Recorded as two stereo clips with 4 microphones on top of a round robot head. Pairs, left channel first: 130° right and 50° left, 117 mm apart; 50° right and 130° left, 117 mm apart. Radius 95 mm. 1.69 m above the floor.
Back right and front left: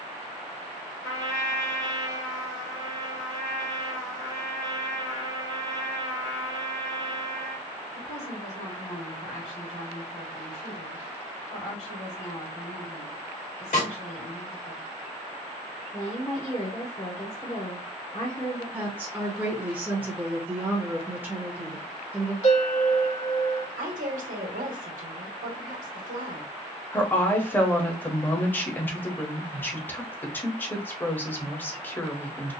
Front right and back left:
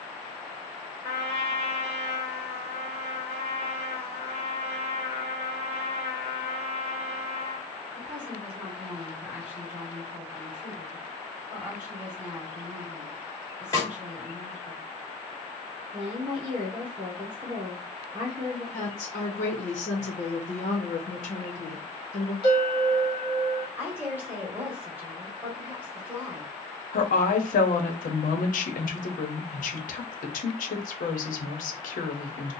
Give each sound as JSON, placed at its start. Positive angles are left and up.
{"t": 1.0, "sound": "a trumpet", "azimuth_deg": -125, "distance_m": 2.5}
{"t": 7.9, "sound": "a woman speaking", "azimuth_deg": -155, "distance_m": 2.0}
{"t": 13.7, "sound": "a snare drum", "azimuth_deg": -115, "distance_m": 2.0}
{"t": 15.9, "sound": "a woman speaking", "azimuth_deg": 170, "distance_m": 0.8}
{"t": 18.7, "sound": "a woman speaking", "azimuth_deg": -25, "distance_m": 1.0}
{"t": 22.4, "sound": "a bell", "azimuth_deg": -100, "distance_m": 1.3}
{"t": 23.8, "sound": "a woman speaking", "azimuth_deg": 55, "distance_m": 1.3}
{"t": 26.9, "sound": "a woman speaking", "azimuth_deg": -55, "distance_m": 1.0}